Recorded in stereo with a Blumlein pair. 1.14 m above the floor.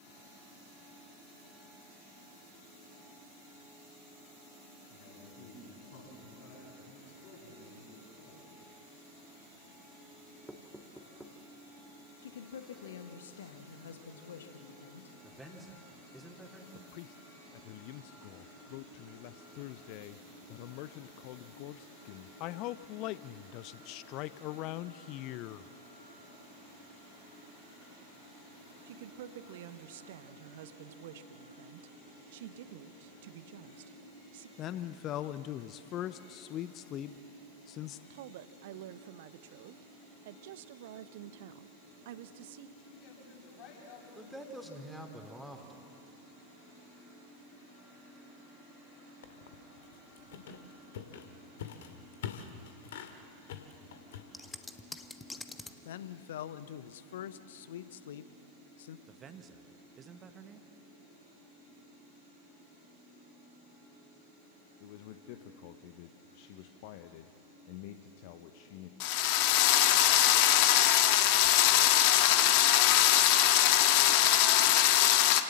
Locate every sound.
4.9 s a man speaking: 50° left, 8 m
10.5 s knocking: straight ahead, 1.9 m
12.2 s a woman speaking: 65° left, 1.3 m
15.2 s a man speaking: straight ahead, 3.5 m
16.7 s a man speaking: 45° left, 0.6 m
22.4 s a man speaking: 40° left, 0.6 m
28.9 s a woman speaking: 55° right, 1.2 m
34.6 s a man speaking: 35° left, 0.6 m
38.1 s a woman speaking: 55° right, 0.8 m
42.8 s a woman speaking: 40° left, 8.5 m
44.1 s a man speaking: straight ahead, 3 m
49.2 s a squeak: 55° left, 1.8 m
54.3 s scissors: 10° left, 1.2 m
55.9 s a man speaking: 60° left, 0.9 m
59.1 s a man speaking: 25° right, 1.5 m
64.8 s a man speaking: 50° left, 0.9 m
69.0 s a drill: 45° left, 1.2 m